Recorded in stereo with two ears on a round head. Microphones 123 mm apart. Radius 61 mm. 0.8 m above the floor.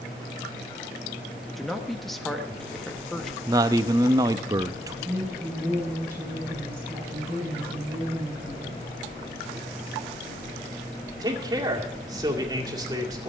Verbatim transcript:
Do not be disheartened if at first... Not even a night bird. Take care, Sylvie anxiously exclaimed.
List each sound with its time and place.
1.6 s a man speaking: centre (ahead or behind), 1.2 m
3.5 s a man speaking: 25° right (ahead or behind), 0.6 m
5.0 s a woman speaking: 15° right (ahead or behind), 8 m
11.2 s a man speaking: 30° right (ahead or behind), 2 m